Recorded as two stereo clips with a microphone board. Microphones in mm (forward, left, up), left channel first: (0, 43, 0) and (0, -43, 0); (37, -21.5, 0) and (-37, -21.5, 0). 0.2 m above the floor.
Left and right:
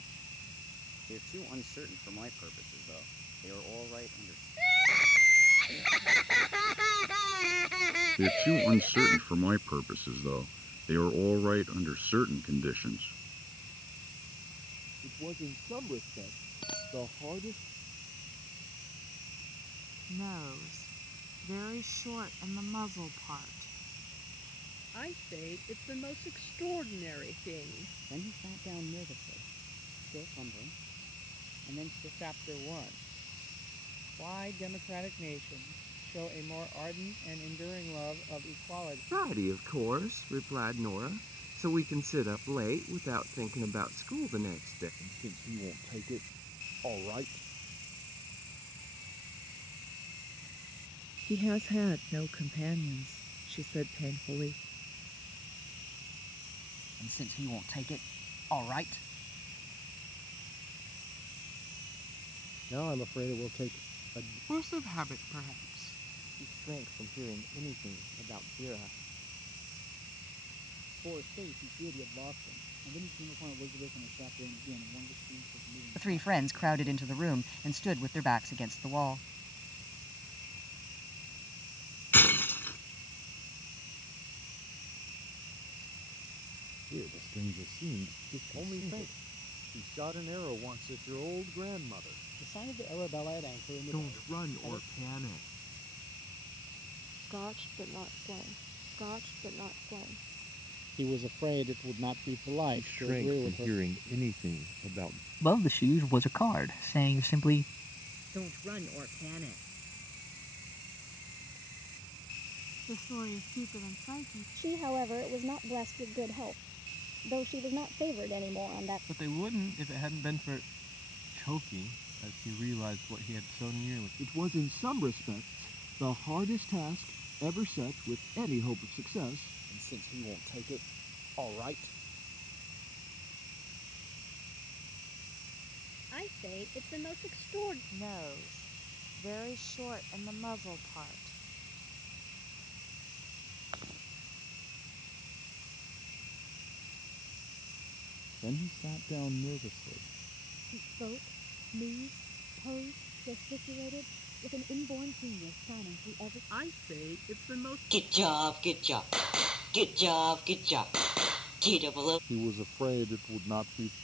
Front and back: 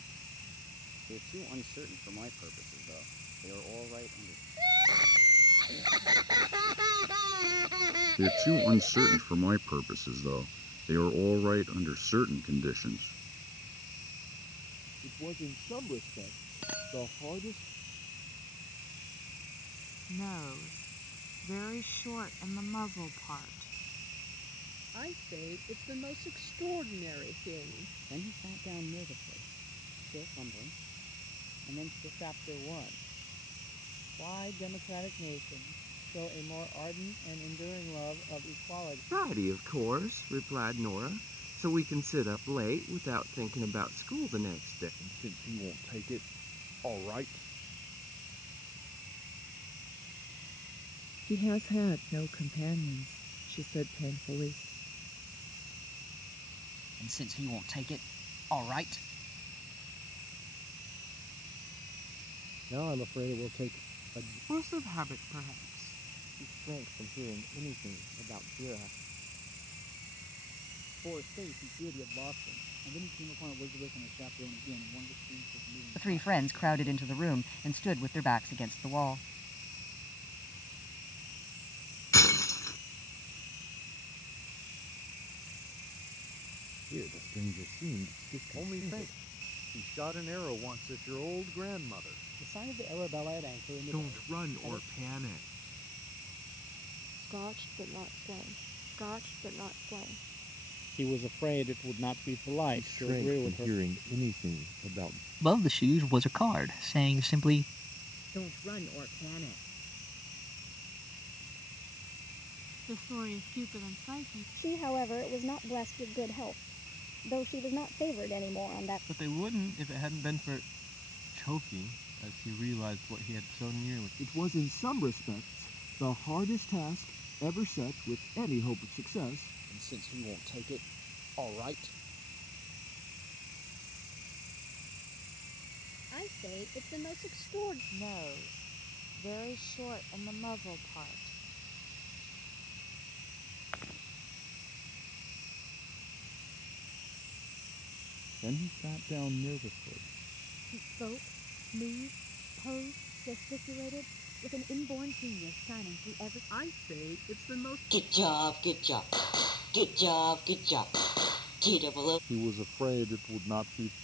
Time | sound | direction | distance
1.1 | a man speaking | 175° right | ?
4.6 | crying | straight behind | ?
8.2 | a man speaking | 155° right | ?
15.0 | a man speaking | 20° right | ?
16.6 | a clink | 110° left | ?
20.1 | a woman speaking | 50° right | ?
24.9 | a woman speaking | 165° left | ?
28.1 | a man speaking | 140° right | ?
32.2 | a man speaking | straight ahead | ?
39.1 | a woman speaking | 135° right | ?
45.0 | a man speaking | 110° right | ?
51.3 | a woman speaking | 5° right | ?
57.0 | a man speaking | 105° left | ?
62.7 | a man speaking | 165° left | ?
64.5 | a woman speaking | 175° right | ?
66.3 | a man speaking | 155° right | ?
71.0 | a man speaking | 80° right | ?
76.0 | a woman speaking | 5° right | ?
82.1 | breaking glass | 30° left | ?
86.9 | a man speaking | 125° right | ?
88.5 | a man speaking | 105° right | ?
92.4 | a man speaking | 130° left | ?
93.9 | a woman speaking | 110° left | ?
97.2 | a woman speaking | 170° right | ?
98.9 | a woman speaking | 110° right | ?
101.0 | a man speaking | 60° right | ?
102.7 | a man speaking | 155° right | ?
105.4 | a man speaking | 105° left | ?
108.3 | a woman speaking | 25° right | ?
112.9 | a woman speaking | 115° left | ?
114.5 | a woman speaking | 45° right | ?
119.1 | a man speaking | 130° right | ?
124.2 | a man speaking | 30° right | ?
129.7 | a man speaking | 150° right | ?
136.1 | a woman speaking | 20° left | ?
137.9 | a woman speaking | 5° left | ?
143.7 | chewing | 65° right | ?
148.4 | a man speaking | 120° left | ?
150.7 | a woman speaking | 100° right | ?
156.5 | a woman speaking | 30° right | ?
157.9 | singing | 10° right | ?
162.3 | a man speaking | 140° right | ?